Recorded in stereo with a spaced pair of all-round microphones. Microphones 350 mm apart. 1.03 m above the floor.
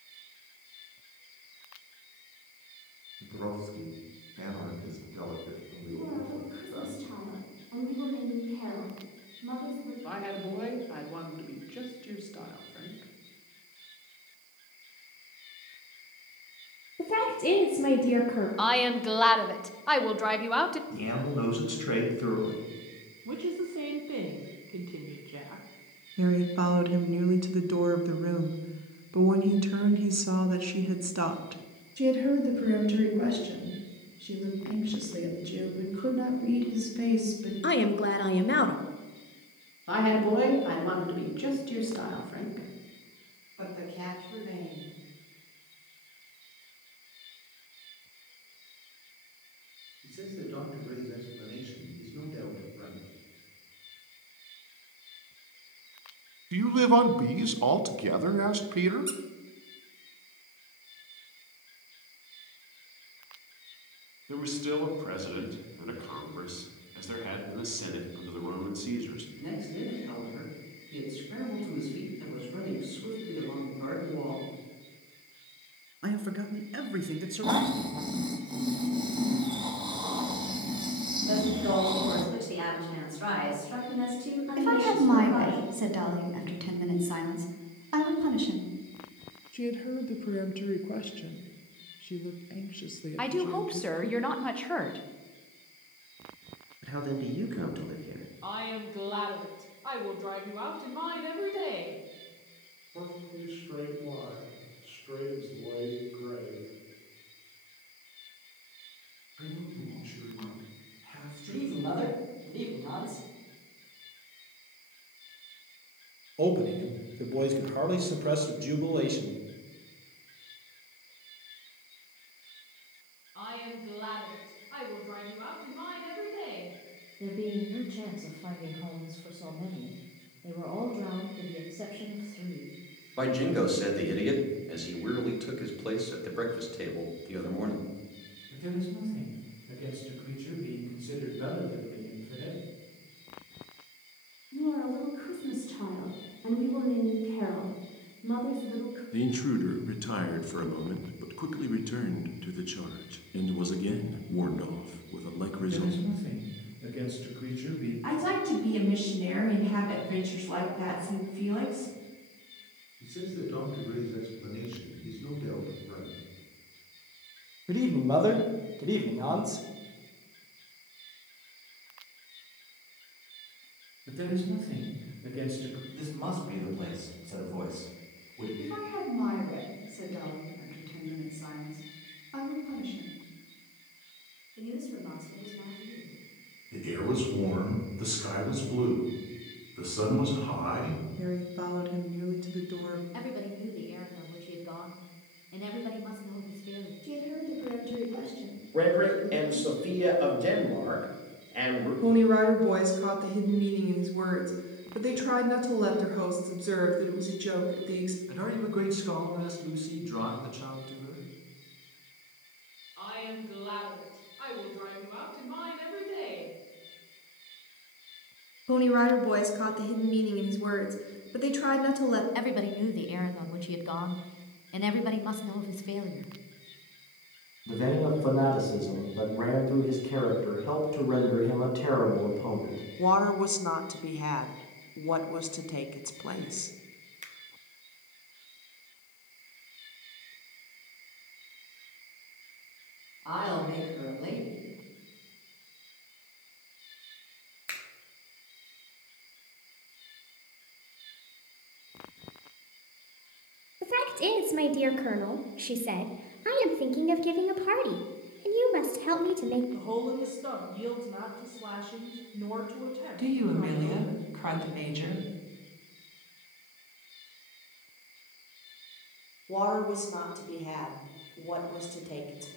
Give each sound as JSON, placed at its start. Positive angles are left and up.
{"t": 3.2, "sound": "a man speaking", "side_deg": -40, "distance_m": 1.2}
{"t": 5.9, "sound": "a woman speaking", "side_deg": -55, "distance_m": 2.5}
{"t": 10.0, "sound": "a woman speaking", "side_deg": 0, "distance_m": 1.5}
{"t": 17.0, "sound": "a woman speaking", "side_deg": 25, "distance_m": 0.6}
{"t": 18.6, "sound": "a woman speaking", "side_deg": 0, "distance_m": 0.5}
{"t": 20.9, "sound": "a man speaking", "side_deg": 50, "distance_m": 1.1}
{"t": 23.2, "sound": "a woman speaking", "side_deg": -55, "distance_m": 0.6}
{"t": 26.2, "sound": "a woman speaking", "side_deg": -50, "distance_m": 0.6}
{"t": 32.0, "sound": "a woman speaking", "side_deg": -30, "distance_m": 1.6}
{"t": 37.6, "sound": "a woman speaking", "side_deg": 30, "distance_m": 0.6}
{"t": 39.9, "sound": "a woman speaking", "side_deg": 45, "distance_m": 1.6}
{"t": 43.6, "sound": "a woman speaking", "side_deg": -75, "distance_m": 3.0}
{"t": 50.0, "sound": "a man speaking", "side_deg": -45, "distance_m": 3.0}
{"t": 56.5, "sound": "a man speaking", "side_deg": -65, "distance_m": 0.5}
{"t": 59.1, "sound": "a squeak", "side_deg": -35, "distance_m": 0.5}
{"t": 64.3, "sound": "a man speaking", "side_deg": -65, "distance_m": 1.0}
{"t": 69.4, "sound": "a woman speaking", "side_deg": -65, "distance_m": 3.5}
{"t": 76.0, "sound": "a man speaking", "side_deg": -35, "distance_m": 0.6}
{"t": 77.4, "sound": "snoring", "side_deg": -15, "distance_m": 0.7}
{"t": 81.2, "sound": "a woman speaking", "side_deg": -50, "distance_m": 2.5}
{"t": 84.6, "sound": "a woman speaking", "side_deg": -75, "distance_m": 1.2}
{"t": 89.5, "sound": "a woman speaking", "side_deg": 25, "distance_m": 0.6}
{"t": 93.2, "sound": "a woman speaking", "side_deg": 5, "distance_m": 0.6}
{"t": 96.8, "sound": "a man speaking", "side_deg": -40, "distance_m": 0.6}
{"t": 98.4, "sound": "a woman speaking", "side_deg": -10, "distance_m": 1.0}
{"t": 102.9, "sound": "a man speaking", "side_deg": -20, "distance_m": 2.5}
{"t": 109.4, "sound": "a man speaking", "side_deg": -70, "distance_m": 3.5}
{"t": 111.5, "sound": "a man speaking", "side_deg": -70, "distance_m": 2.5}
{"t": 116.4, "sound": "a man speaking", "side_deg": -25, "distance_m": 0.9}
{"t": 123.3, "sound": "a woman speaking", "side_deg": -40, "distance_m": 1.1}
{"t": 127.2, "sound": "a woman speaking", "side_deg": -15, "distance_m": 0.9}
{"t": 133.2, "sound": "a man speaking", "side_deg": 0, "distance_m": 1.7}
{"t": 138.5, "sound": "a man speaking", "side_deg": -70, "distance_m": 3.5}
{"t": 144.5, "sound": "a woman speaking", "side_deg": 35, "distance_m": 1.0}
{"t": 149.1, "sound": "a man speaking", "side_deg": 40, "distance_m": 0.7}
{"t": 155.6, "sound": "a man speaking", "side_deg": -30, "distance_m": 1.7}
{"t": 158.0, "sound": "a woman speaking", "side_deg": -85, "distance_m": 3.0}
{"t": 163.0, "sound": "a man speaking", "side_deg": 35, "distance_m": 2.5}
{"t": 167.7, "sound": "a man speaking", "side_deg": -10, "distance_m": 1.1}
{"t": 174.1, "sound": "a man speaking", "side_deg": -35, "distance_m": 1.9}
{"t": 175.9, "sound": "a man speaking", "side_deg": -20, "distance_m": 3.0}
{"t": 178.6, "sound": "a woman speaking", "side_deg": -55, "distance_m": 2.5}
{"t": 184.6, "sound": "a woman speaking", "side_deg": -65, "distance_m": 3.0}
{"t": 186.7, "sound": "a man speaking", "side_deg": -50, "distance_m": 2.5}
{"t": 191.2, "sound": "a woman speaking", "side_deg": -35, "distance_m": 1.1}
{"t": 193.1, "sound": "a woman speaking", "side_deg": 50, "distance_m": 0.8}
{"t": 197.0, "sound": "a woman speaking", "side_deg": -20, "distance_m": 2.5}
{"t": 198.7, "sound": "a man speaking", "side_deg": -20, "distance_m": 1.7}
{"t": 202.0, "sound": "a woman speaking", "side_deg": -35, "distance_m": 1.0}
{"t": 208.3, "sound": "a man speaking", "side_deg": -45, "distance_m": 1.1}
{"t": 213.0, "sound": "a woman speaking", "side_deg": -45, "distance_m": 3.0}
{"t": 218.7, "sound": "a woman speaking", "side_deg": 40, "distance_m": 0.8}
{"t": 222.3, "sound": "a woman speaking", "side_deg": 70, "distance_m": 0.6}
{"t": 227.7, "sound": "a man speaking", "side_deg": 60, "distance_m": 1.2}
{"t": 233.0, "sound": "a woman speaking", "side_deg": 55, "distance_m": 0.5}
{"t": 237.2, "sound": "a finger snap", "side_deg": -20, "distance_m": 0.7}
{"t": 243.2, "sound": "a woman speaking", "side_deg": -75, "distance_m": 2.5}
{"t": 247.7, "sound": "a finger snap", "side_deg": -5, "distance_m": 1.3}
{"t": 253.8, "sound": "a woman speaking", "side_deg": -25, "distance_m": 0.5}
{"t": 259.7, "sound": "a woman speaking", "side_deg": -15, "distance_m": 1.2}
{"t": 263.2, "sound": "a woman speaking", "side_deg": -70, "distance_m": 1.1}
{"t": 269.5, "sound": "a woman speaking", "side_deg": 20, "distance_m": 1.2}